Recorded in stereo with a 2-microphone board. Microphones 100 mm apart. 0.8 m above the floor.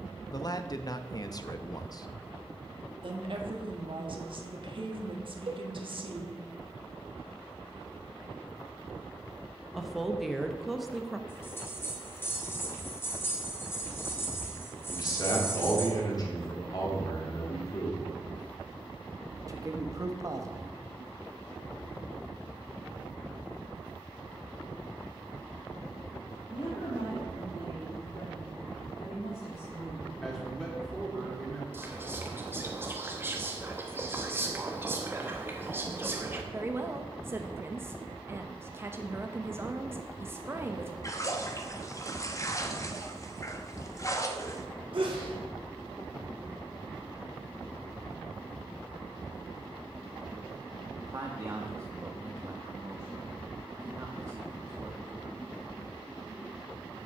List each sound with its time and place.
0.3 s a man speaking: 40° left (ahead or behind), 0.7 m
3.0 s a woman speaking: 55° right (ahead or behind), 1.6 m
5.5 s a cowbell: 65° right (ahead or behind), 1.3 m
9.7 s a woman speaking: centre (ahead or behind), 1.0 m
11.3 s a bell: 25° left (ahead or behind), 1.8 m
14.9 s a man speaking: 40° left (ahead or behind), 3 m
19.5 s a man speaking: 35° right (ahead or behind), 1.0 m
26.5 s a woman speaking: 50° left (ahead or behind), 2.5 m
30.2 s a man speaking: 10° left (ahead or behind), 2.5 m
31.7 s whispering: 20° right (ahead or behind), 0.8 m
36.5 s a woman speaking: 25° right (ahead or behind), 0.7 m
41.0 s a splash: 35° left (ahead or behind), 1.0 m
44.9 s a sneeze: 55° right (ahead or behind), 2.5 m
51.0 s a man speaking: 30° right (ahead or behind), 1.0 m